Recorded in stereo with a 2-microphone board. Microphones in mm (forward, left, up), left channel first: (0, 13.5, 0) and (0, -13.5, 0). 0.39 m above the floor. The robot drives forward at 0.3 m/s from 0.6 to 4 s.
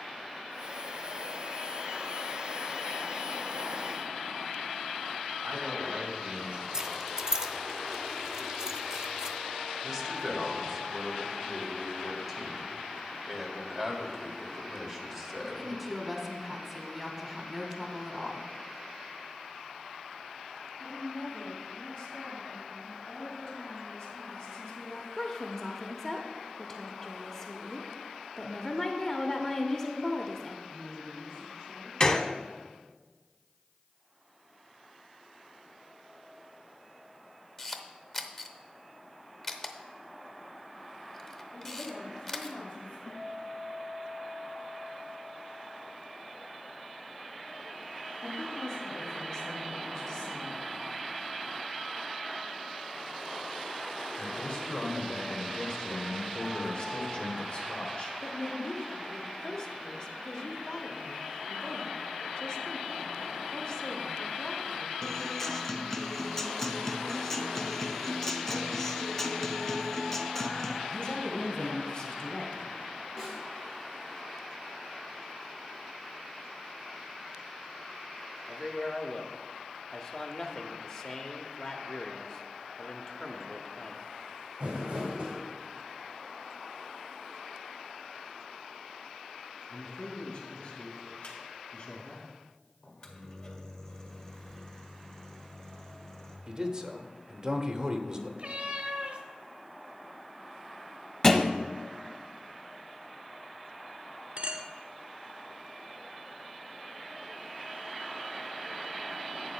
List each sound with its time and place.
5.4 s a man speaking: 45° right (ahead or behind), 2 m
6.7 s keys jangling: 25° right (ahead or behind), 0.6 m
9.8 s a man speaking: centre (ahead or behind), 1.5 m
15.4 s a woman speaking: centre (ahead or behind), 1.3 m
20.8 s a woman speaking: 65° left (ahead or behind), 2.5 m
25.2 s a woman speaking: 20° left (ahead or behind), 0.8 m
30.7 s a woman speaking: 5° right (ahead or behind), 3.5 m
32.0 s a gunshot: 30° left (ahead or behind), 0.7 m
37.6 s a camera shutter: 15° left (ahead or behind), 0.7 m
41.5 s a woman speaking: 70° left (ahead or behind), 2.5 m
43.1 s a guitar: 55° left (ahead or behind), 2 m
48.2 s a woman speaking: 30° left (ahead or behind), 3 m
54.2 s a man speaking: 40° left (ahead or behind), 1.4 m
58.2 s a woman speaking: 35° left (ahead or behind), 1.0 m
65.0 s a guitar: 15° left (ahead or behind), 0.6 m
70.9 s a man speaking: 40° left (ahead or behind), 2 m
73.2 s a snare drum: 20° left (ahead or behind), 4 m
78.5 s a man speaking: 30° left (ahead or behind), 0.8 m
84.6 s crumpling: 45° right (ahead or behind), 4 m
89.7 s a man speaking: 45° left (ahead or behind), 3.5 m
91.2 s a squeak: 75° left (ahead or behind), 2.5 m
92.8 s a microwave: 35° left (ahead or behind), 1.5 m
96.5 s a man speaking: 25° right (ahead or behind), 0.9 m
98.4 s a cat meowing: 45° right (ahead or behind), 0.9 m
101.2 s a thud: 20° left (ahead or behind), 0.8 m
104.4 s a clink: 50° right (ahead or behind), 0.8 m